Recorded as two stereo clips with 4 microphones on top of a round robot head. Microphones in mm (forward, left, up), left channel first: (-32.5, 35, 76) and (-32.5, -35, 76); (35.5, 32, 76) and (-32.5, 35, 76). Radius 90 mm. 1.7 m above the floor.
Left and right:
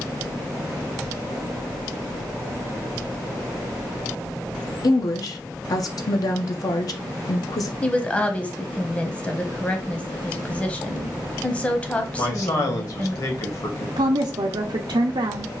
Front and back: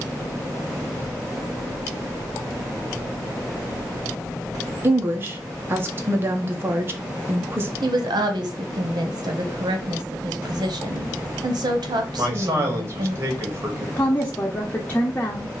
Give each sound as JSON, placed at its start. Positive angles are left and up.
{"t": 4.8, "sound": "a woman speaking", "azimuth_deg": 120, "distance_m": 0.8}
{"t": 7.8, "sound": "a woman speaking", "azimuth_deg": 160, "distance_m": 1.0}
{"t": 12.2, "sound": "a man speaking", "azimuth_deg": 125, "distance_m": 1.9}
{"t": 14.0, "sound": "a woman speaking", "azimuth_deg": -75, "distance_m": 0.7}